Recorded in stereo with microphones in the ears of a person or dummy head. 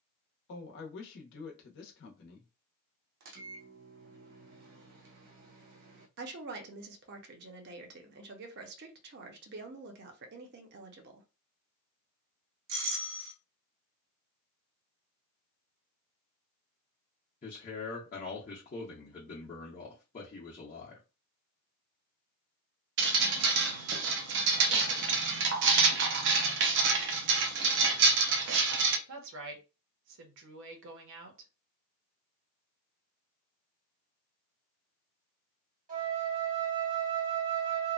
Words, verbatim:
Oh, I wish you'd do it to this company. I shall write to Missus Partridge in a day or two, and shall give her a strict charge to be on the lookout for anything eligible. His hair and all his clothing had been burned off, but he was alive. "That's right," said Drouet, going out.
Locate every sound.
0.5 s a man speaking: 70° left (ahead or behind), 1.0 m
3.2 s a microwave: 55° right (ahead or behind), 0.5 m
6.2 s a woman speaking: 60° right (ahead or behind), 0.8 m
12.7 s a doorbell: 65° right (ahead or behind), 1.4 m
17.4 s a man speaking: 40° left (ahead or behind), 0.9 m
23.0 s dripping: 55° right (ahead or behind), 0.6 m
29.1 s a woman speaking: 75° right (ahead or behind), 1.0 m
35.9 s a flute: 40° right (ahead or behind), 1.4 m